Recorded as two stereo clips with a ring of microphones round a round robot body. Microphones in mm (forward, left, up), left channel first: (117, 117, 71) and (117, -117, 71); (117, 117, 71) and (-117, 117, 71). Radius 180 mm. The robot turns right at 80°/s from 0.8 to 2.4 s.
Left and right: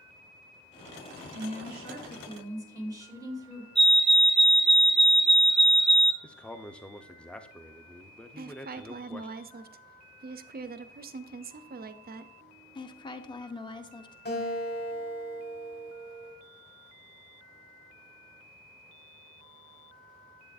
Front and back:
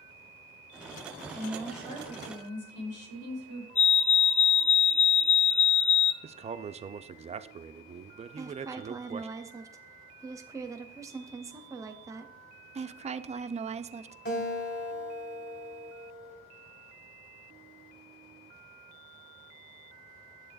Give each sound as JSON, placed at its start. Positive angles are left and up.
{"t": 1.3, "sound": "a woman speaking", "azimuth_deg": -100, "distance_m": 3.5}
{"t": 3.8, "sound": "a fire alarm", "azimuth_deg": 0, "distance_m": 3.0}
{"t": 6.2, "sound": "a man speaking", "azimuth_deg": 170, "distance_m": 0.5}
{"t": 8.4, "sound": "a woman speaking", "azimuth_deg": -110, "distance_m": 0.6}
{"t": 12.8, "sound": "a woman speaking", "azimuth_deg": 145, "distance_m": 0.6}
{"t": 14.2, "sound": "a guitar", "azimuth_deg": 45, "distance_m": 4.0}